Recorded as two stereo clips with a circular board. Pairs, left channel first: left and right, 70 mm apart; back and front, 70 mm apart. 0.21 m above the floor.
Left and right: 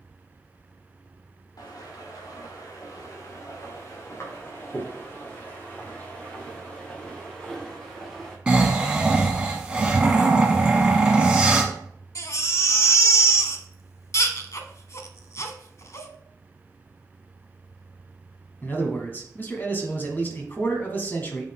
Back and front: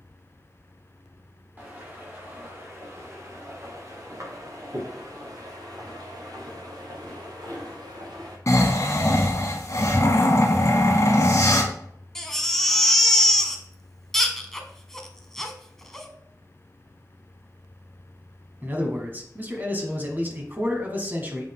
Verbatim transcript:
In other words, Mister Edison was at least a quarter of a century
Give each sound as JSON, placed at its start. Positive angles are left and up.
{"t": 1.6, "sound": "footsteps", "azimuth_deg": 65, "distance_m": 3.5}
{"t": 8.5, "sound": "snoring", "azimuth_deg": -160, "distance_m": 1.3}
{"t": 12.2, "sound": "a baby crying", "azimuth_deg": 100, "distance_m": 0.9}
{"t": 18.6, "sound": "a man speaking", "azimuth_deg": 45, "distance_m": 1.4}